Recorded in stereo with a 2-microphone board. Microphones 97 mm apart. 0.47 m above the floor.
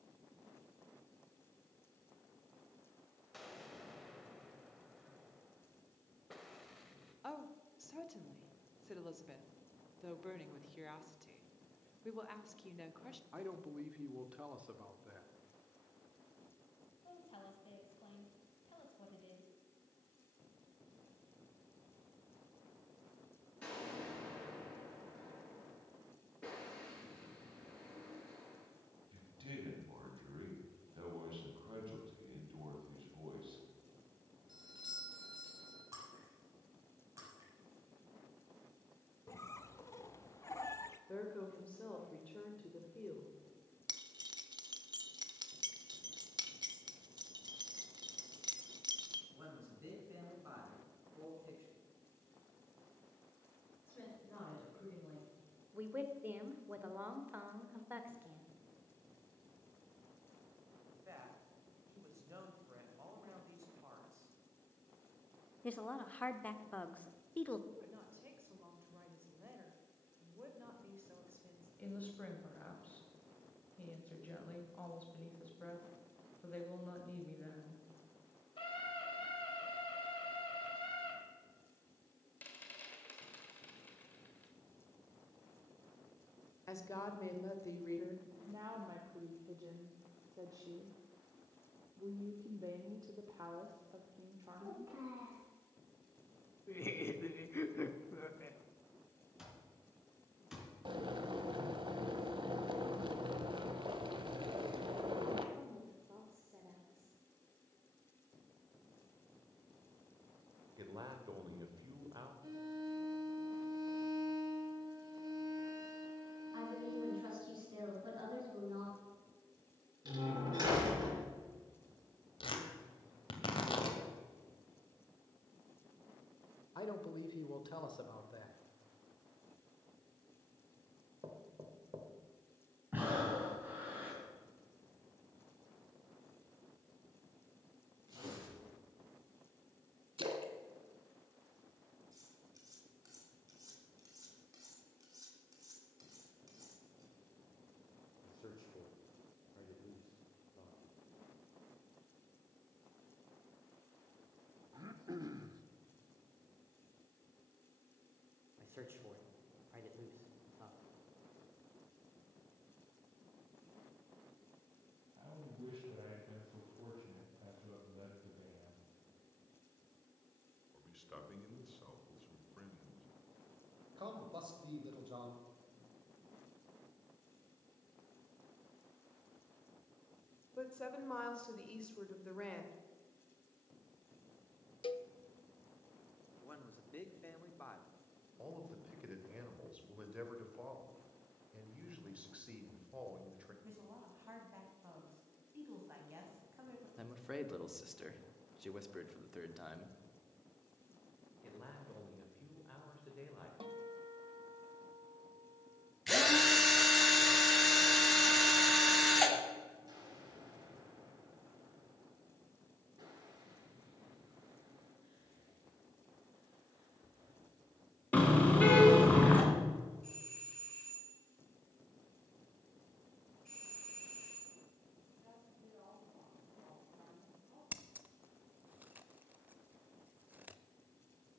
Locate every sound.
3.3 s an explosion: centre (ahead or behind), 1.7 m
7.2 s a woman speaking: 5° right (ahead or behind), 1.0 m
13.3 s a man speaking: 15° right (ahead or behind), 0.9 m
17.0 s a woman speaking: 70° left (ahead or behind), 2.5 m
23.6 s an explosion: 15° left (ahead or behind), 8 m
29.1 s a man speaking: 65° right (ahead or behind), 4 m
34.5 s a doorbell: 55° right (ahead or behind), 3.5 m
35.9 s breaking glass: 35° right (ahead or behind), 6.5 m
39.3 s a squeak: 30° left (ahead or behind), 0.5 m
41.1 s a woman speaking: 15° left (ahead or behind), 1.8 m
43.9 s keys jangling: 50° right (ahead or behind), 0.7 m
49.3 s a man speaking: 30° right (ahead or behind), 6 m
53.9 s a woman speaking: 25° left (ahead or behind), 7.5 m
55.7 s a woman speaking: 20° right (ahead or behind), 1.6 m
60.9 s a man speaking: 30° right (ahead or behind), 3 m
65.6 s a woman speaking: 15° left (ahead or behind), 1.0 m
67.7 s a woman speaking: 25° right (ahead or behind), 2 m
71.8 s a woman speaking: 20° left (ahead or behind), 3 m
78.6 s a scream: 65° left (ahead or behind), 3.5 m
82.4 s a rattle: 20° left (ahead or behind), 1.6 m
86.7 s a woman speaking: 35° left (ahead or behind), 1.6 m
88.5 s a woman speaking: 40° right (ahead or behind), 1.2 m
94.6 s a child speaking: 30° right (ahead or behind), 3.5 m
96.7 s laughter: 25° left (ahead or behind), 1.0 m
99.4 s an alarm clock: 5° right (ahead or behind), 3.5 m
100.8 s boiling: 60° right (ahead or behind), 1.1 m
105.6 s a woman speaking: 30° right (ahead or behind), 1.8 m
110.8 s a man speaking: 45° right (ahead or behind), 1.8 m
112.4 s a violin: 40° right (ahead or behind), 2.5 m
116.5 s a woman speaking: 55° right (ahead or behind), 7 m
120.0 s a door slam: 50° right (ahead or behind), 7 m
122.4 s tearing paper: 65° left (ahead or behind), 2 m
126.8 s a man speaking: 55° left (ahead or behind), 1.4 m
131.2 s knocking: 55° right (ahead or behind), 1.6 m
132.9 s breathing: 20° right (ahead or behind), 4 m
138.1 s tearing paper: 50° right (ahead or behind), 6 m
140.2 s a splash: 70° right (ahead or behind), 1.3 m
142.1 s cutlery clinking: 40° right (ahead or behind), 3 m
148.2 s a man speaking: 50° left (ahead or behind), 1.4 m
154.7 s throat clearing: 45° right (ahead or behind), 0.8 m
158.6 s a man speaking: 25° right (ahead or behind), 1.6 m
165.2 s a man speaking: 65° right (ahead or behind), 2.5 m
170.7 s a man speaking: centre (ahead or behind), 1.5 m
174.0 s a man speaking: 60° right (ahead or behind), 2.5 m
180.6 s a woman speaking: 10° left (ahead or behind), 2.0 m
184.8 s a cowbell: 65° left (ahead or behind), 0.6 m
186.4 s a man speaking: 20° left (ahead or behind), 1.1 m
188.4 s a man speaking: 15° right (ahead or behind), 2 m
193.6 s a woman speaking: 25° right (ahead or behind), 2.5 m
197.0 s a man speaking: 5° right (ahead or behind), 1.1 m
201.4 s a man speaking: 15° left (ahead or behind), 1.8 m
203.6 s a guitar: 70° right (ahead or behind), 0.8 m
206.1 s a drill: centre (ahead or behind), 1.9 m
209.9 s an explosion: 45° right (ahead or behind), 7.5 m
215.0 s whispering: 65° right (ahead or behind), 6 m
218.1 s a car horn: 20° left (ahead or behind), 3 m
220.0 s a doorbell: 5° left (ahead or behind), 4.5 m
225.2 s a woman speaking: 20° right (ahead or behind), 8 m
227.7 s scissors: 20° right (ahead or behind), 0.6 m